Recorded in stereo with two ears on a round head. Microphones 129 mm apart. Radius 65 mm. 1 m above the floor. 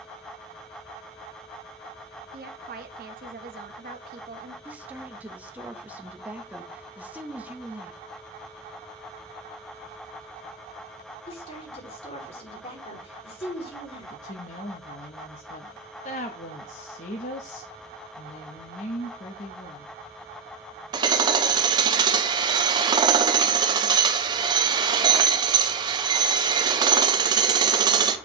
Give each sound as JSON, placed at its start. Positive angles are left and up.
{"t": 2.3, "sound": "a woman speaking", "side_deg": -65, "distance_m": 1.2}
{"t": 4.7, "sound": "a woman speaking", "side_deg": -10, "distance_m": 1.1}
{"t": 11.3, "sound": "a woman speaking", "side_deg": 40, "distance_m": 3.0}
{"t": 14.1, "sound": "a woman speaking", "side_deg": 55, "distance_m": 1.1}
{"t": 20.9, "sound": "hammering", "side_deg": -30, "distance_m": 0.7}